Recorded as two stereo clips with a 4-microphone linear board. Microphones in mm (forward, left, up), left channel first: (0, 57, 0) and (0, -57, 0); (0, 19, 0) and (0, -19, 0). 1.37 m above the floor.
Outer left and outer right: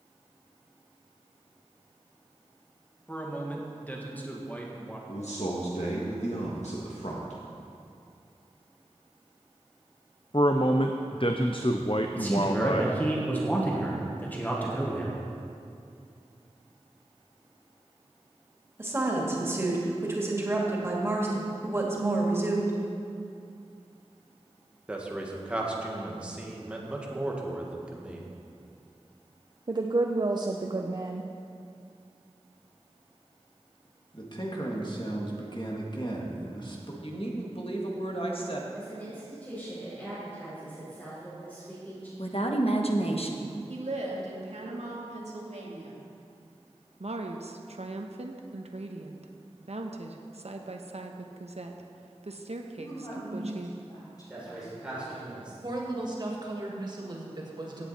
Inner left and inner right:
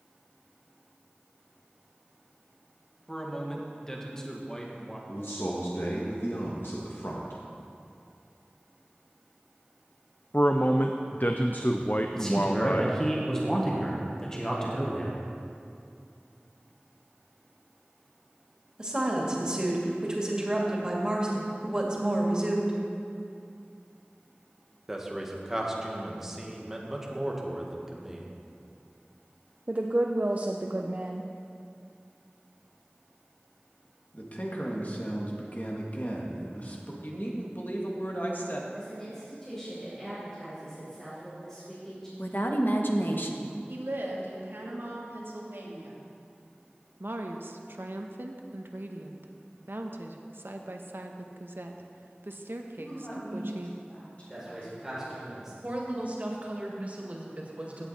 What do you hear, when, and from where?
3.1 s a man speaking: 15° left (ahead or behind), 1.7 m
5.1 s a man speaking: 80° left, 1.3 m
10.3 s a man speaking: 50° left (ahead or behind), 0.5 m
12.1 s a man speaking: 15° left (ahead or behind), 1.4 m
18.8 s a woman speaking: 20° right (ahead or behind), 2.0 m
24.9 s a man speaking: 10° right (ahead or behind), 1.6 m
29.7 s a woman speaking: 40° right (ahead or behind), 0.6 m
34.1 s a man speaking: 45° left (ahead or behind), 1.8 m
37.0 s a woman speaking: 55° left (ahead or behind), 1.7 m
38.7 s a woman speaking: 10° left (ahead or behind), 4.5 m
42.2 s a woman speaking: 60° left (ahead or behind), 1.1 m
43.7 s a woman speaking: 75° right (ahead or behind), 2 m
47.0 s a woman speaking: 70° right (ahead or behind), 0.9 m
52.8 s a woman speaking: 35° left (ahead or behind), 5 m
54.3 s a man speaking: 10° right (ahead or behind), 5 m
55.6 s a woman speaking: 40° right (ahead or behind), 2 m